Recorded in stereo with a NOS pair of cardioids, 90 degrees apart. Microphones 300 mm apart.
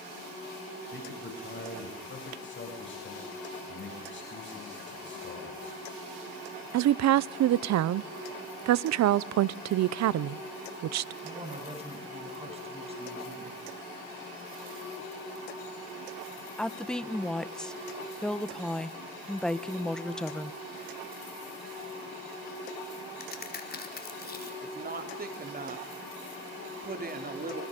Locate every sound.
0.9 s a man speaking: 40° left, 8 m
6.7 s a woman speaking: 65° right, 0.7 m
11.2 s a woman speaking: 20° right, 9 m
16.6 s a woman speaking: 5° left, 1.3 m
23.2 s a crack: 30° left, 4.5 m
24.6 s a woman speaking: 30° right, 3.5 m